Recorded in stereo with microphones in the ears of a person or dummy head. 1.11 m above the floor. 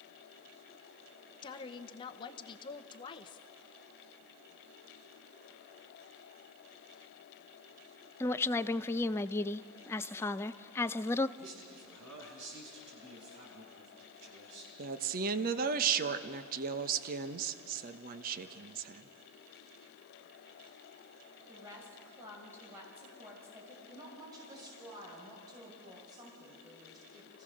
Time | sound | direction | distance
1.4 | a woman speaking | 25° left (ahead or behind) | 0.9 m
8.2 | a woman speaking | 15° left (ahead or behind) | 0.5 m
11.4 | a man speaking | 65° right (ahead or behind) | 9.5 m
14.8 | a woman speaking | 50° right (ahead or behind) | 1.0 m
21.5 | a woman speaking | 10° right (ahead or behind) | 6.5 m
23.9 | a woman speaking | 20° right (ahead or behind) | 6 m